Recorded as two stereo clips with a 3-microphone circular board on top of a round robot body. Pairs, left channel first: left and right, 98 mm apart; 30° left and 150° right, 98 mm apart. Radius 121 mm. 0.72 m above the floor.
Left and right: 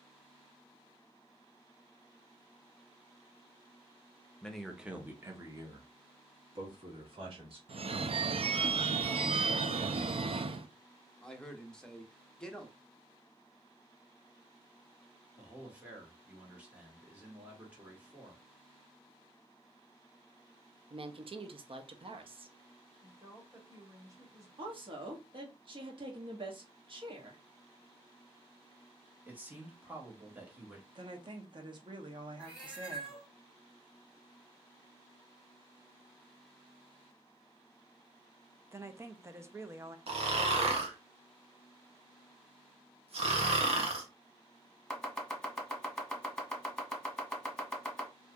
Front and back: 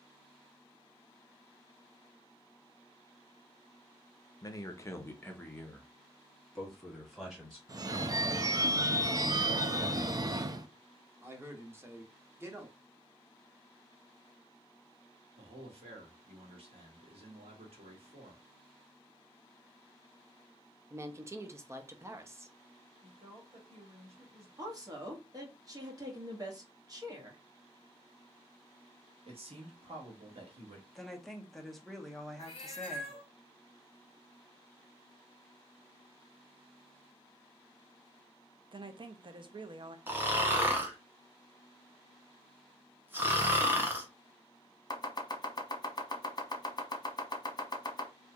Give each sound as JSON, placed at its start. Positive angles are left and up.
{"t": 4.4, "sound": "a man speaking", "azimuth_deg": 15, "distance_m": 0.8}
{"t": 7.7, "sound": "a phone ringing", "azimuth_deg": -100, "distance_m": 0.6}
{"t": 11.2, "sound": "a man speaking", "azimuth_deg": 170, "distance_m": 1.1}
{"t": 15.4, "sound": "a man speaking", "azimuth_deg": -165, "distance_m": 2.0}
{"t": 20.9, "sound": "a woman speaking", "azimuth_deg": -90, "distance_m": 0.9}
{"t": 23.0, "sound": "a woman speaking", "azimuth_deg": -145, "distance_m": 1.9}
{"t": 24.6, "sound": "a woman speaking", "azimuth_deg": -105, "distance_m": 1.5}
{"t": 29.3, "sound": "a man speaking", "azimuth_deg": -165, "distance_m": 1.6}
{"t": 30.9, "sound": "a woman speaking", "azimuth_deg": -55, "distance_m": 1.2}
{"t": 32.4, "sound": "a cat meowing", "azimuth_deg": 10, "distance_m": 1.0}
{"t": 38.7, "sound": "a woman speaking", "azimuth_deg": -150, "distance_m": 0.7}
{"t": 40.1, "sound": "snoring", "azimuth_deg": -80, "distance_m": 1.1}
{"t": 44.9, "sound": "chopping", "azimuth_deg": 10, "distance_m": 1.3}